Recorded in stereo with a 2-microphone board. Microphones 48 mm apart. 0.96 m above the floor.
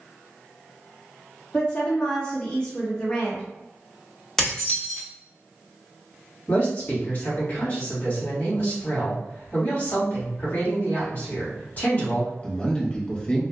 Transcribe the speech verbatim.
Put seven miles to the eastward of the Rand. Most speakers have been conscious of this in a nameless thrill, a real something pervading the atmosphere, tangible. The London people think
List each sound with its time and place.
1.5 s a woman speaking: 20° left (ahead or behind), 1.3 m
4.4 s dishes clattering: 10° left (ahead or behind), 1.0 m
6.5 s a man speaking: 40° left (ahead or behind), 1.7 m
12.4 s a man speaking: 25° left (ahead or behind), 0.8 m